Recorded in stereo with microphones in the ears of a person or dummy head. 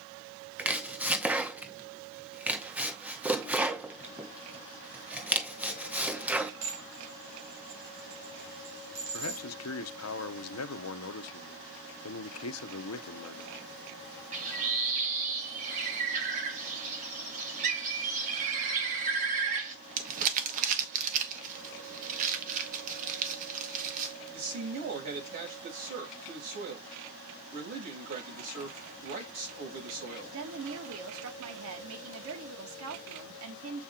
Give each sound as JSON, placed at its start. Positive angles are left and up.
{"t": 0.6, "sound": "chopping", "side_deg": -10, "distance_m": 0.7}
{"t": 6.6, "sound": "dishes clattering", "side_deg": -75, "distance_m": 4.0}
{"t": 9.1, "sound": "a man speaking", "side_deg": 80, "distance_m": 0.7}
{"t": 14.3, "sound": "a bird", "side_deg": -35, "distance_m": 2.5}
{"t": 20.0, "sound": "crumpling", "side_deg": -40, "distance_m": 1.2}
{"t": 24.3, "sound": "a man speaking", "side_deg": -65, "distance_m": 5.5}
{"t": 30.3, "sound": "a woman speaking", "side_deg": -80, "distance_m": 1.8}